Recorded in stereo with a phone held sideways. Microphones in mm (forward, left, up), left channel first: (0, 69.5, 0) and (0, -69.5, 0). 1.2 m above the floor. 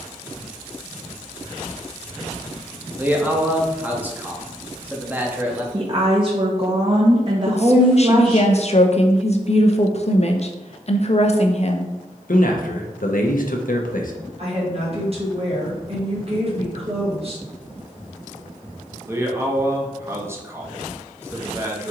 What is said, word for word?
The hour has come, said the badger at length. The eyes were gone, and the whole she began stroking his beautiful plumage and caressing him. Soon after, the ladies took their places. I had nothing to wear, and you gave me clothes. The hour has come, said the badger.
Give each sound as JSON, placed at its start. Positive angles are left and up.
{"t": 3.0, "sound": "a man speaking", "side_deg": -15, "distance_m": 0.8}
{"t": 5.7, "sound": "a woman speaking", "side_deg": -35, "distance_m": 0.7}
{"t": 7.5, "sound": "a woman speaking", "side_deg": 50, "distance_m": 0.6}
{"t": 12.3, "sound": "a man speaking", "side_deg": 75, "distance_m": 0.7}
{"t": 14.4, "sound": "a woman speaking", "side_deg": -45, "distance_m": 1.7}
{"t": 19.0, "sound": "a man speaking", "side_deg": -15, "distance_m": 0.9}